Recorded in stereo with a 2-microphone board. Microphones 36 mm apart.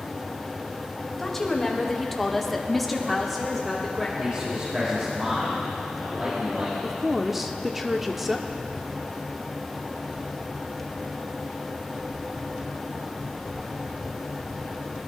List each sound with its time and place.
1.2 s a woman speaking: 10° left (ahead or behind), 2.5 m; by 4.1 s 5° right (ahead or behind), 2 m
4.2 s a man speaking: 35° right (ahead or behind), 6.5 m
6.8 s a woman speaking: 5° right (ahead or behind), 0.9 m
8.5 s an explosion: 5° left (ahead or behind), 4.5 m